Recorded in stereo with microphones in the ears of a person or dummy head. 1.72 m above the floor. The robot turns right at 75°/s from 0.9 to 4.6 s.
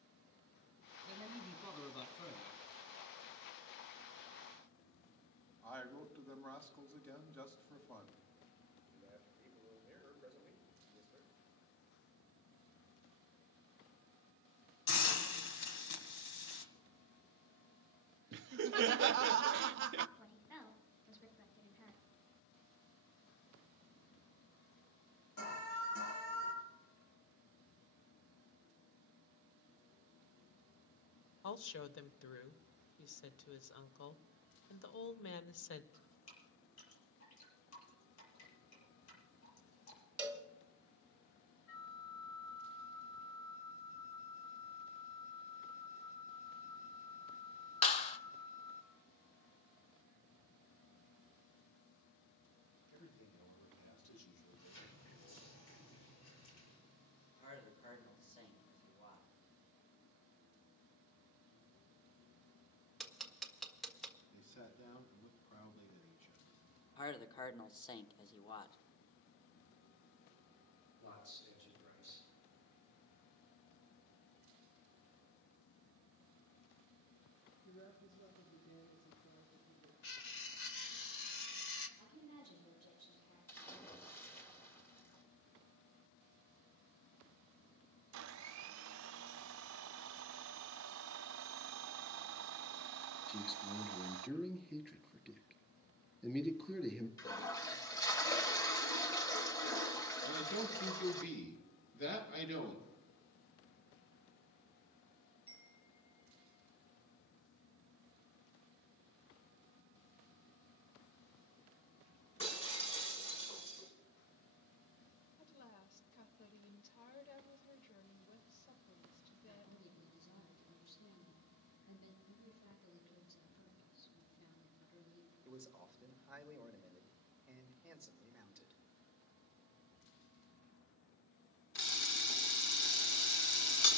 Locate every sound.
1.1 s a man speaking: 55° right, 2.5 m; by 2.6 s 60° left, 2.5 m
5.6 s a man speaking: 10° left (ahead or behind), 2 m
8.9 s a man speaking: 5° right (ahead or behind), 6 m
14.9 s a hiss: 75° left (ahead or behind), 1.7 m
18.3 s laughter: 60° right (ahead or behind), 0.5 m
20.2 s a woman speaking: 20° left (ahead or behind), 5 m
25.4 s an alarm: 50° left (ahead or behind), 7 m
31.4 s a woman speaking: 70° left (ahead or behind), 0.8 m
35.9 s dripping: 90° left, 8 m
40.2 s a cowbell: 5° right (ahead or behind), 1.9 m
41.7 s a flute: 20° left (ahead or behind), 5.5 m
47.8 s a clap: 35° left (ahead or behind), 0.9 m
52.9 s a man speaking: 80° left, 6 m
54.5 s a sliding door: 75° left (ahead or behind), 6 m
57.4 s a man speaking: 35° left (ahead or behind), 6.5 m
63.0 s ticking: centre (ahead or behind), 1.6 m
64.3 s a man speaking: 40° left (ahead or behind), 2.5 m
67.0 s a man speaking: 25° left (ahead or behind), 0.9 m
71.0 s a man speaking: 75° left (ahead or behind), 7.5 m
77.6 s a woman speaking: 20° left (ahead or behind), 4.5 m
80.0 s cutlery clinking: 70° left (ahead or behind), 2 m
82.0 s a woman speaking: 70° left (ahead or behind), 9 m
83.5 s a splash: 15° left (ahead or behind), 2 m
88.1 s a blender: 80° right, 0.5 m
93.3 s a man speaking: 5° left (ahead or behind), 4 m
97.2 s a toilet flushing: 15° left (ahead or behind), 1.4 m
100.2 s a man speaking: 60° left (ahead or behind), 6 m
105.5 s a chime: 45° left (ahead or behind), 3.5 m
112.4 s breaking glass: 30° left (ahead or behind), 9 m
115.4 s a woman speaking: 55° left (ahead or behind), 1.7 m
119.5 s a woman speaking: 85° left, 7.5 m
125.5 s a man speaking: 10° right (ahead or behind), 1.4 m
131.8 s a camera shutter: 70° left (ahead or behind), 2 m